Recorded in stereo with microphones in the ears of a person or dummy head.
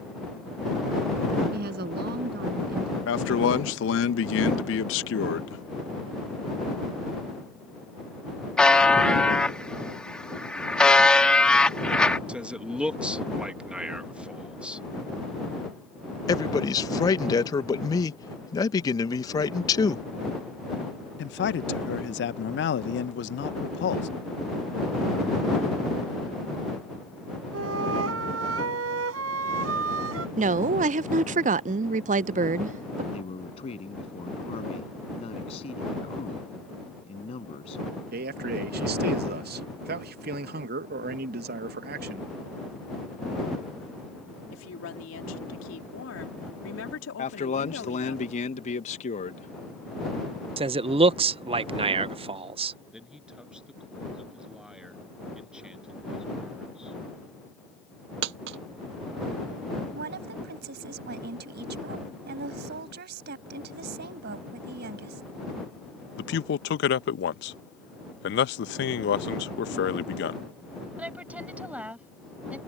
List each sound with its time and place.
1.5 s a woman speaking: 55° right (ahead or behind)
3.1 s a man speaking: 70° left (ahead or behind)
8.6 s a buzzer: 10° left (ahead or behind)
12.3 s a man speaking: 5° right (ahead or behind)
16.3 s a man speaking: 20° left (ahead or behind)
21.2 s a man speaking: 55° left (ahead or behind)
27.5 s a flute: 85° right
30.4 s a woman speaking: 40° right (ahead or behind)
33.1 s a man speaking: 35° left (ahead or behind)
38.1 s a man speaking: 50° right (ahead or behind)
44.5 s a woman speaking: 70° left (ahead or behind)
47.2 s a man speaking: 35° left (ahead or behind)
50.6 s a man speaking: 30° right (ahead or behind)
52.9 s a man speaking: centre (ahead or behind)
58.2 s a dropped coin: 60° right (ahead or behind)
60.0 s a woman speaking: 60° right (ahead or behind)
66.2 s a man speaking: 55° left (ahead or behind)
71.0 s a woman speaking: 5° right (ahead or behind)